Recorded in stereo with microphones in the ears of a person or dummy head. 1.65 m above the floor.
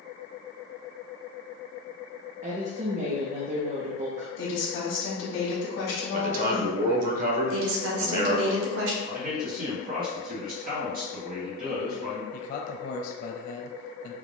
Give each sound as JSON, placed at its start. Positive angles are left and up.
{"t": 2.4, "sound": "a woman speaking", "side_deg": -40, "distance_m": 0.6}
{"t": 4.4, "sound": "a woman speaking", "side_deg": 75, "distance_m": 1.6}
{"t": 6.1, "sound": "a man speaking", "side_deg": -50, "distance_m": 0.8}
{"t": 7.5, "sound": "a woman speaking", "side_deg": -75, "distance_m": 1.0}
{"t": 9.1, "sound": "a man speaking", "side_deg": -50, "distance_m": 1.5}
{"t": 12.3, "sound": "a man speaking", "side_deg": 50, "distance_m": 0.6}